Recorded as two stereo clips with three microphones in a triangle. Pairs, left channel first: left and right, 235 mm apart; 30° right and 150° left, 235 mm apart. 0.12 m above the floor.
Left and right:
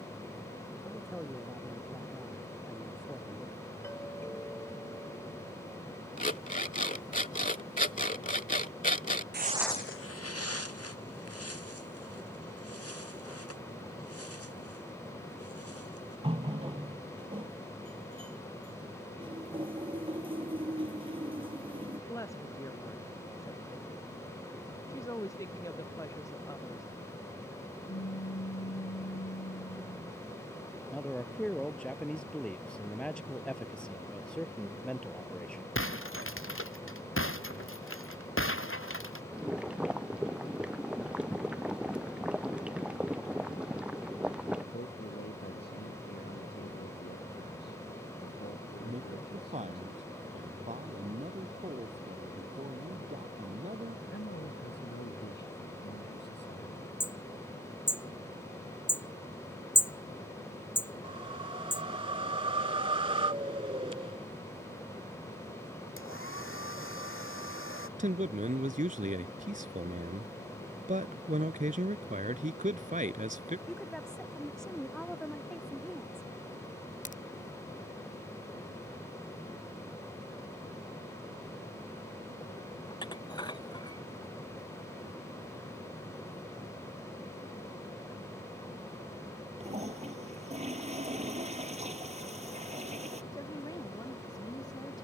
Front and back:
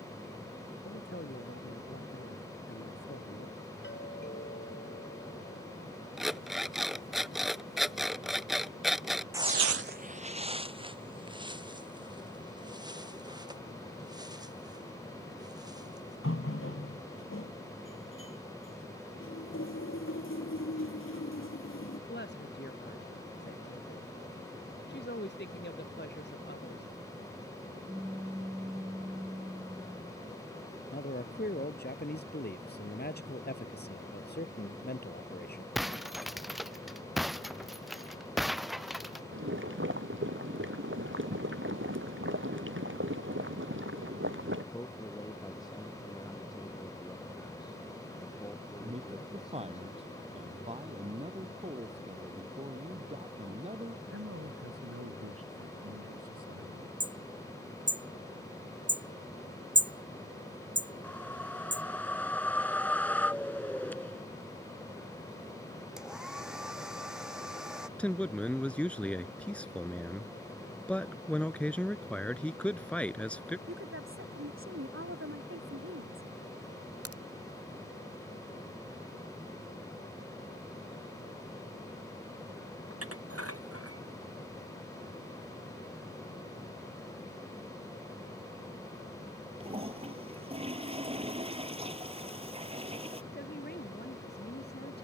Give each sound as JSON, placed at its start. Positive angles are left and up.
{"t": 0.8, "sound": "a man speaking", "azimuth_deg": 5}
{"t": 3.8, "sound": "a doorbell", "azimuth_deg": 10}
{"t": 6.2, "sound": "an alarm clock", "azimuth_deg": 60}
{"t": 9.3, "sound": "footsteps", "azimuth_deg": -130}
{"t": 16.2, "sound": "a running tap", "azimuth_deg": -25}
{"t": 22.1, "sound": "a woman speaking", "azimuth_deg": 15}
{"t": 27.9, "sound": "a pop", "azimuth_deg": 60}
{"t": 30.9, "sound": "a man speaking", "azimuth_deg": 5}
{"t": 35.8, "sound": "breaking glass", "azimuth_deg": 60}
{"t": 39.3, "sound": "boiling", "azimuth_deg": -175}
{"t": 44.7, "sound": "a man speaking", "azimuth_deg": 45}
{"t": 48.8, "sound": "a man speaking", "azimuth_deg": -150}
{"t": 54.1, "sound": "a man speaking", "azimuth_deg": 135}
{"t": 57.0, "sound": "hammering", "azimuth_deg": 160}
{"t": 61.0, "sound": "a whoosh", "azimuth_deg": -100}
{"t": 66.0, "sound": "a hair dryer", "azimuth_deg": 65}
{"t": 68.0, "sound": "a man speaking", "azimuth_deg": -110}
{"t": 73.7, "sound": "a woman speaking", "azimuth_deg": 180}
{"t": 77.0, "sound": "a crack", "azimuth_deg": 145}
{"t": 82.9, "sound": "dishes clattering", "azimuth_deg": 160}
{"t": 89.6, "sound": "a toilet flushing", "azimuth_deg": -145}
{"t": 93.3, "sound": "a woman speaking", "azimuth_deg": 15}